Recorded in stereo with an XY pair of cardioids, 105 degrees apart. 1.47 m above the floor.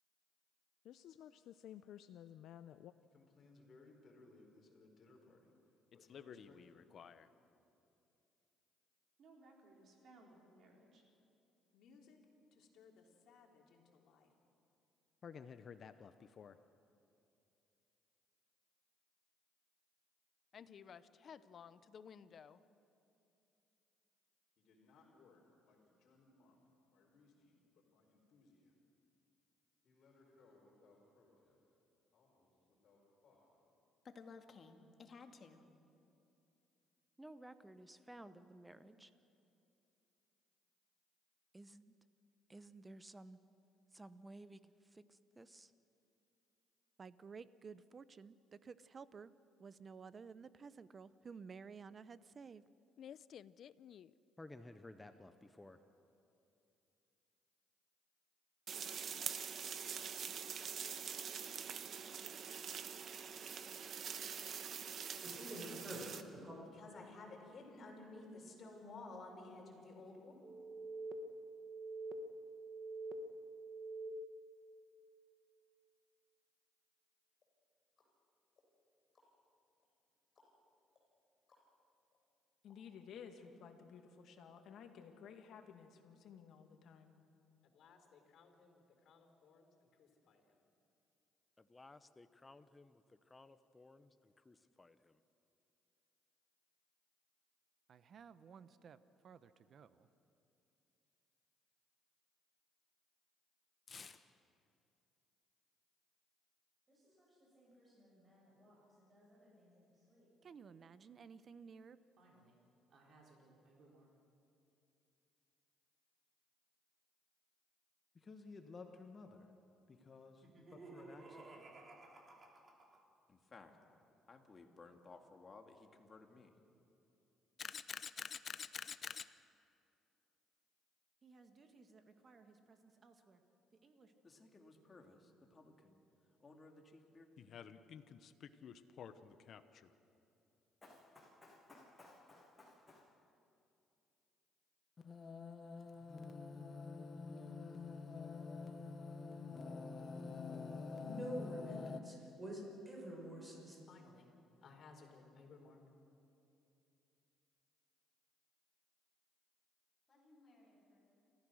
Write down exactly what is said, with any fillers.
Just as much the same person as a man that wa- He complains very bitterly of this at a dinner party. It's liberty we require. No record is found of marriage. Music to stir the savage into life. Hargan had heard that bluff before. And he rushed headlong to the window. He did not work like the German monk by reasoning, but by enthusiasm. He let her go without protest, almost without thought. But the love came. It had to. No record is found of the marriage. Isn't, isn't there some, some way we can fix this? By great good fortune, the cook's helper was no other than the peasant girl whom Mariana had saved. Missed him, didn't you? Hargan had heard that bluff before. Because I have it hidden underneath the stone wall on the edge of the old wall. Indeed it is, replied the beautiful shell, and I get a great happiness from singing all the time. At last they crowned him with the crown of thorns and crucified him. At last they crowned him with the crown of thorns and crucified him. I have one step farther to go. This is much the same person as a man that walks and does other things in his sleep. Can you imagine anything nearer? Finally, I hazarded a remark. Because he had loved her mother. Because, but for an accident. In fact, I believe Byrne thought for a while that he converted me. He has duties that require his presence elsewhere. The English... The second was Purvis, the publican, owner of the chief beer... He had an inconspicuous part in the capture. No repentance was ever more sincere. Finally, I hazarded a remark.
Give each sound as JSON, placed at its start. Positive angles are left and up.
{"t": 0.8, "sound": "a woman speaking", "azimuth_deg": 70, "distance_m": 0.5}
{"t": 3.0, "sound": "a man speaking", "azimuth_deg": 35, "distance_m": 5.0}
{"t": 5.9, "sound": "a man speaking", "azimuth_deg": 50, "distance_m": 1.1}
{"t": 9.2, "sound": "a woman speaking", "azimuth_deg": -60, "distance_m": 4.5}
{"t": 11.7, "sound": "a woman speaking", "azimuth_deg": 70, "distance_m": 3.5}
{"t": 15.2, "sound": "a man speaking", "azimuth_deg": 45, "distance_m": 0.6}
{"t": 20.5, "sound": "a woman speaking", "azimuth_deg": 45, "distance_m": 0.9}
{"t": 24.6, "sound": "a man speaking", "azimuth_deg": 60, "distance_m": 4.0}
{"t": 29.8, "sound": "a man speaking", "azimuth_deg": 50, "distance_m": 5.0}
{"t": 34.0, "sound": "a woman speaking", "azimuth_deg": 40, "distance_m": 2.0}
{"t": 37.2, "sound": "a woman speaking", "azimuth_deg": -10, "distance_m": 1.0}
{"t": 41.5, "sound": "a woman speaking", "azimuth_deg": -20, "distance_m": 0.8}
{"t": 47.0, "sound": "a woman speaking", "azimuth_deg": -40, "distance_m": 0.6}
{"t": 53.0, "sound": "a woman speaking", "azimuth_deg": 55, "distance_m": 0.6}
{"t": 54.4, "sound": "a man speaking", "azimuth_deg": 10, "distance_m": 0.8}
{"t": 58.7, "sound": "frying", "azimuth_deg": -55, "distance_m": 1.0}
{"t": 65.2, "sound": "a man speaking", "azimuth_deg": -30, "distance_m": 6.0}
{"t": 66.7, "sound": "a woman speaking", "azimuth_deg": 40, "distance_m": 6.5}
{"t": 70.4, "sound": "an alarm", "azimuth_deg": -50, "distance_m": 1.5}
{"t": 77.4, "sound": "ticking", "azimuth_deg": 35, "distance_m": 9.5}
{"t": 82.6, "sound": "a woman speaking", "azimuth_deg": 65, "distance_m": 2.5}
{"t": 87.6, "sound": "a man speaking", "azimuth_deg": 60, "distance_m": 4.5}
{"t": 91.6, "sound": "a man speaking", "azimuth_deg": 15, "distance_m": 0.9}
{"t": 97.9, "sound": "a man speaking", "azimuth_deg": -55, "distance_m": 0.8}
{"t": 103.9, "sound": "tearing paper", "azimuth_deg": 30, "distance_m": 1.0}
{"t": 106.9, "sound": "a woman speaking", "azimuth_deg": -30, "distance_m": 6.5}
{"t": 110.4, "sound": "a woman speaking", "azimuth_deg": -45, "distance_m": 0.8}
{"t": 112.2, "sound": "a woman speaking", "azimuth_deg": -60, "distance_m": 4.5}
{"t": 118.2, "sound": "a man speaking", "azimuth_deg": 30, "distance_m": 1.4}
{"t": 120.4, "sound": "laughter", "azimuth_deg": -40, "distance_m": 3.5}
{"t": 123.3, "sound": "a man speaking", "azimuth_deg": 30, "distance_m": 2.5}
{"t": 127.6, "sound": "a camera shutter", "azimuth_deg": 40, "distance_m": 0.6}
{"t": 131.2, "sound": "a woman speaking", "azimuth_deg": -40, "distance_m": 2.0}
{"t": 134.2, "sound": "a man speaking", "azimuth_deg": 25, "distance_m": 2.5}
{"t": 137.4, "sound": "a man speaking", "azimuth_deg": 55, "distance_m": 1.0}
{"t": 140.8, "sound": "running footsteps", "azimuth_deg": 10, "distance_m": 7.5}
{"t": 145.0, "sound": "singing", "azimuth_deg": 35, "distance_m": 1.4}
{"t": 151.0, "sound": "a woman speaking", "azimuth_deg": -20, "distance_m": 6.0}
{"t": 153.9, "sound": "a woman speaking", "azimuth_deg": 50, "distance_m": 5.0}
{"t": 160.1, "sound": "a woman speaking", "azimuth_deg": 25, "distance_m": 9.0}